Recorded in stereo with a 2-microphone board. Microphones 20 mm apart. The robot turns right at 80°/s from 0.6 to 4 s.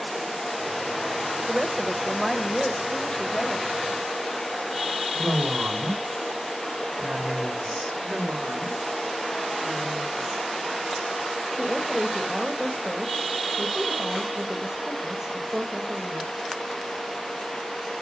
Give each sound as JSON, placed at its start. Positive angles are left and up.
{"t": 1.5, "sound": "a woman speaking", "azimuth_deg": -60, "distance_m": 1.4}
{"t": 5.2, "sound": "a woman speaking", "side_deg": -65, "distance_m": 3.5}
{"t": 8.0, "sound": "a woman speaking", "side_deg": -70, "distance_m": 3.5}
{"t": 11.6, "sound": "a woman speaking", "side_deg": -30, "distance_m": 1.7}